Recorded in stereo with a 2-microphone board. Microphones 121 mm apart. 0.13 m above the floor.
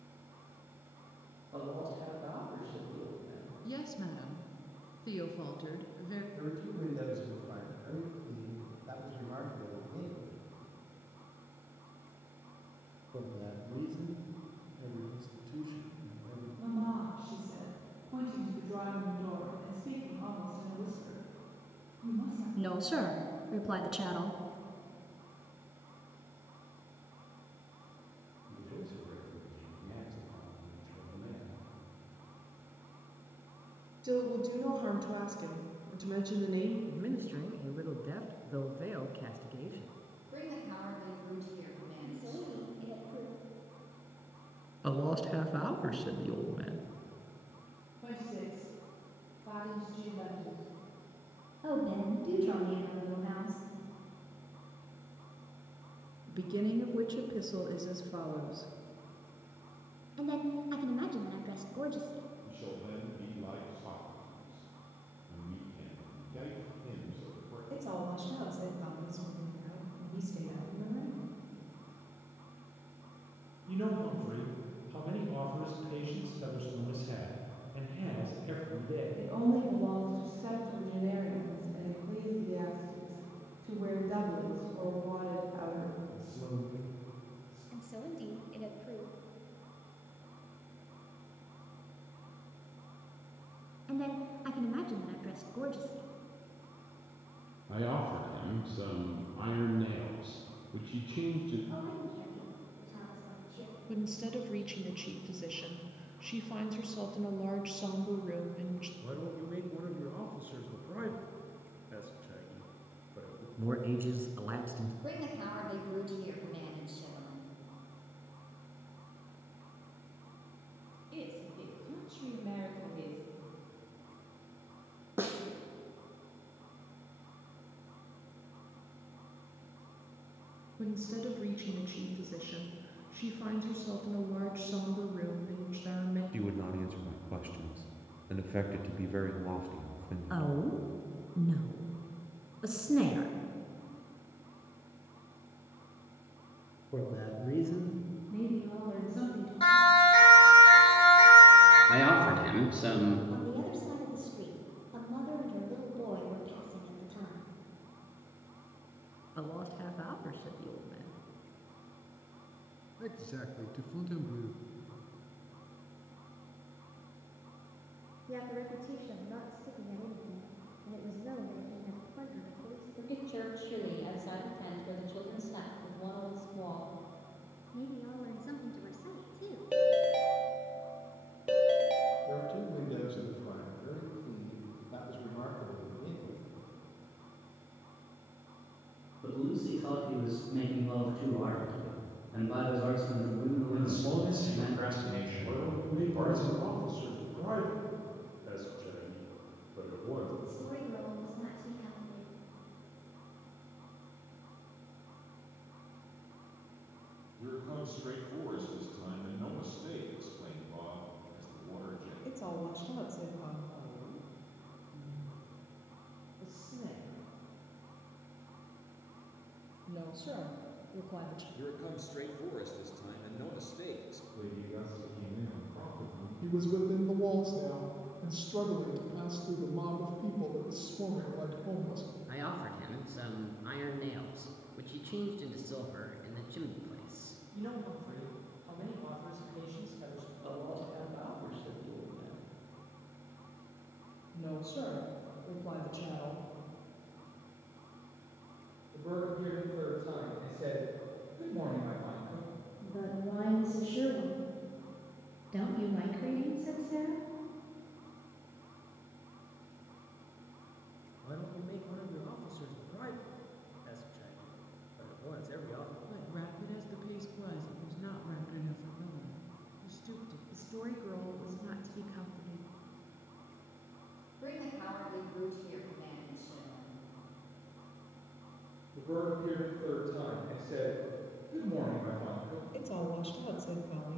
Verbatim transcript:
Almost half hour, so really, man. Yes, madam, Theo faltered. Ver- There were two windows in the front, very clean. That was remarkable to me. For that reason, every institution and every. Mamma, she said, pointing to the drawing room door and speaking almost in a whisper. You must not. No, sir, replied the chattel. The choice of recreation demands upon the nature of the man. Still, it will do no harm to ask him, or to mention the name. Administering a little deft, though veiled, castigation. Bring the cowardly brute here, commanded the chattel. A lost half hour, said the old man. Twenty-six. Bottoms G lefted. Oh, Ben, do draw me another little mouse. Beginning of which epistle is as follows. And then I can imagine that I'm dressed gorgeously. We shall then be like Socrates, when we can indite hymns of praise. It's all washed out, said Bottoms when we went out, and he stayed out in the rain. You know, Humphrey, how many offers Patience Featherstone has had, and has every day. It only belongs to septuagenarians and ecclesiastics to wear doublets or wadded outer. And slowly. And so indeed it had proved. And then I can imagine that I'm dressed gorgeously. I offered him some iron nails, which he chained to. Oh, I think, Henry, the child is going to trip. But instead of reaching the chief physician, she finds herself in a large, somber room in which. Why don't you make one of your officers the private? Asked Shaggy. But more ages elapsed. And... Bring the cowardly brute here, commanded Chauvelin. It's a big country, America is. But instead of reaching the chief physician, she finds herself in a large, somber room in which there are many. She would not answer my questions, and affected to be very lofty and offended. Oh, no. A snare. For that reason, maybe I'll learn something to. I offered him some. On the other side of the street, a mother and her little boy were passing at the time. A lost half hour, said the old man. Exactly, to Fontainebleau. He had the reputation of not sticking at anything, and it was known that he had plundered a place. The picture chilly outside a tent where the children slept with one old squaw. Maybe I'll learn something to recite, too. There were two windows in the front, very clean. That was remarkable to me. But Lucy thought he was making love too ardently, and by those artsmen from Winlow. And as long as your procrastination. Why don't you make one of your officers the private? Asked Shaggy. But at once. The story girl was not to be captivated. Here comes straight for us this time, and no mistake, exclaimed Bob, as the water jet. It's all washed out, said Bob. Oh, no. A snare. No, sir, replied the chief. Here it comes straight for us this time, and no mistake. Lady Augusta came in on promptly. He was within the walls now, and struggling to pass through the mob of people that was swarming like homeless. I offered him some iron nails, which he changed into silver in the chimney place. You know, Humphrey, how many offers Patience Featherstone. A lost half hour, said the old man. No, sir, replied the chattel. The bird appeared a third time, and said, Good morning, my fine cook. But why, Missus Sherwin? Don't you like reading? Said Sarah. Why don't you make one of your officers the private? Asked Shaggy. But at once every officer. But rapid as the pace was, it was not rapid enough for Bella, who stooped it. The story girl was not to be comforted. Bring the cowardly brute here, commanded Chauvelin. The bird appeared a third time, and said, Good morning, my fine cook. It's all washed out, said Polly.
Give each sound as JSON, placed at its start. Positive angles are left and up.
{"t": 1.5, "sound": "a man speaking", "side_deg": -60, "distance_m": 7.0}
{"t": 3.6, "sound": "a woman speaking", "side_deg": 35, "distance_m": 1.4}
{"t": 6.3, "sound": "a man speaking", "side_deg": -40, "distance_m": 5.0}
{"t": 13.1, "sound": "a man speaking", "side_deg": -40, "distance_m": 2.5}
{"t": 16.6, "sound": "a woman speaking", "side_deg": -35, "distance_m": 4.0}
{"t": 22.6, "sound": "a woman speaking", "side_deg": -5, "distance_m": 1.3}
{"t": 28.5, "sound": "a man speaking", "side_deg": -35, "distance_m": 6.0}
{"t": 34.0, "sound": "a woman speaking", "side_deg": -40, "distance_m": 2.0}
{"t": 36.9, "sound": "a man speaking", "side_deg": -20, "distance_m": 1.1}
{"t": 40.3, "sound": "a woman speaking", "side_deg": -65, "distance_m": 4.0}
{"t": 42.0, "sound": "a woman speaking", "side_deg": -45, "distance_m": 2.5}
{"t": 44.8, "sound": "a man speaking", "side_deg": 0, "distance_m": 1.3}
{"t": 48.0, "sound": "a woman speaking", "side_deg": 5, "distance_m": 4.0}
{"t": 51.6, "sound": "a woman speaking", "side_deg": -50, "distance_m": 5.0}
{"t": 56.3, "sound": "a woman speaking", "side_deg": -40, "distance_m": 1.4}
{"t": 60.2, "sound": "a woman speaking", "side_deg": -40, "distance_m": 1.5}
{"t": 62.5, "sound": "a man speaking", "side_deg": -15, "distance_m": 3.0}
{"t": 67.7, "sound": "a woman speaking", "side_deg": -75, "distance_m": 4.5}
{"t": 73.7, "sound": "a man speaking", "side_deg": -60, "distance_m": 3.0}
{"t": 79.2, "sound": "a woman speaking", "side_deg": -55, "distance_m": 5.5}
{"t": 86.1, "sound": "a man speaking", "side_deg": 5, "distance_m": 3.0}
{"t": 87.7, "sound": "a woman speaking", "side_deg": 0, "distance_m": 2.5}
{"t": 93.9, "sound": "a woman speaking", "side_deg": -5, "distance_m": 1.2}
{"t": 97.7, "sound": "a man speaking", "side_deg": -45, "distance_m": 1.6}
{"t": 101.7, "sound": "a woman speaking", "side_deg": -35, "distance_m": 6.5}
{"t": 103.9, "sound": "a woman speaking", "side_deg": -5, "distance_m": 2.0}
{"t": 109.0, "sound": "a man speaking", "side_deg": -15, "distance_m": 1.9}
{"t": 113.6, "sound": "a man speaking", "side_deg": -20, "distance_m": 1.2}
{"t": 115.0, "sound": "a woman speaking", "side_deg": -50, "distance_m": 3.5}
{"t": 121.1, "sound": "a woman speaking", "side_deg": -35, "distance_m": 3.0}
{"t": 125.2, "sound": "a snare drum", "side_deg": -20, "distance_m": 1.8}
{"t": 130.8, "sound": "a woman speaking", "side_deg": -20, "distance_m": 1.7}
{"t": 136.3, "sound": "a man speaking", "side_deg": -15, "distance_m": 1.9}
{"t": 140.3, "sound": "a woman speaking", "side_deg": -5, "distance_m": 1.3}
{"t": 146.9, "sound": "a man speaking", "side_deg": 25, "distance_m": 2.0}
{"t": 148.3, "sound": "a woman speaking", "side_deg": 5, "distance_m": 2.5}
{"t": 149.6, "sound": "a siren", "side_deg": 50, "distance_m": 5.5}
{"t": 151.9, "sound": "a man speaking", "side_deg": -10, "distance_m": 2.0}
{"t": 153.3, "sound": "a woman speaking", "side_deg": -45, "distance_m": 3.5}
{"t": 159.3, "sound": "a man speaking", "side_deg": 20, "distance_m": 1.3}
{"t": 163.0, "sound": "a man speaking", "side_deg": 10, "distance_m": 1.2}
{"t": 168.3, "sound": "a woman speaking", "side_deg": -25, "distance_m": 1.5}
{"t": 173.0, "sound": "a woman speaking", "side_deg": 30, "distance_m": 3.5}
{"t": 177.7, "sound": "a woman speaking", "side_deg": 30, "distance_m": 1.4}
{"t": 179.7, "sound": "a ringtone", "side_deg": -5, "distance_m": 2.0}
{"t": 182.3, "sound": "a man speaking", "side_deg": 45, "distance_m": 4.0}
{"t": 189.2, "sound": "a man speaking", "side_deg": -5, "distance_m": 4.5}
{"t": 193.7, "sound": "a man speaking", "side_deg": -45, "distance_m": 6.5}
{"t": 195.4, "sound": "a man speaking", "side_deg": -35, "distance_m": 5.5}
{"t": 200.4, "sound": "a woman speaking", "side_deg": 15, "distance_m": 5.0}
{"t": 207.4, "sound": "a man speaking", "side_deg": -50, "distance_m": 5.0}
{"t": 212.2, "sound": "a woman speaking", "side_deg": 20, "distance_m": 2.5}
{"t": 213.7, "sound": "a woman speaking", "side_deg": -30, "distance_m": 2.5}
{"t": 219.9, "sound": "a woman speaking", "side_deg": -40, "distance_m": 2.0}
{"t": 221.6, "sound": "a man speaking", "side_deg": 30, "distance_m": 1.7}
{"t": 224.3, "sound": "a man speaking", "side_deg": -70, "distance_m": 5.0}
{"t": 226.4, "sound": "a woman speaking", "side_deg": -40, "distance_m": 3.0}
{"t": 232.3, "sound": "a man speaking", "side_deg": -20, "distance_m": 2.0}
{"t": 237.5, "sound": "a man speaking", "side_deg": -75, "distance_m": 5.0}
{"t": 240.4, "sound": "a man speaking", "side_deg": -70, "distance_m": 4.5}
{"t": 244.3, "sound": "a woman speaking", "side_deg": 30, "distance_m": 4.0}
{"t": 248.9, "sound": "a man speaking", "side_deg": -45, "distance_m": 6.5}
{"t": 252.8, "sound": "a woman speaking", "side_deg": 25, "distance_m": 2.5}
{"t": 255.5, "sound": "a woman speaking", "side_deg": -10, "distance_m": 2.5}
{"t": 261.2, "sound": "a man speaking", "side_deg": 30, "distance_m": 2.0}
{"t": 266.1, "sound": "a woman speaking", "side_deg": 30, "distance_m": 1.6}
{"t": 270.5, "sound": "a woman speaking", "side_deg": -20, "distance_m": 1.2}
{"t": 274.4, "sound": "a woman speaking", "side_deg": 20, "distance_m": 5.0}
{"t": 278.9, "sound": "a man speaking", "side_deg": -30, "distance_m": 3.0}
{"t": 282.7, "sound": "a woman speaking", "side_deg": 60, "distance_m": 2.0}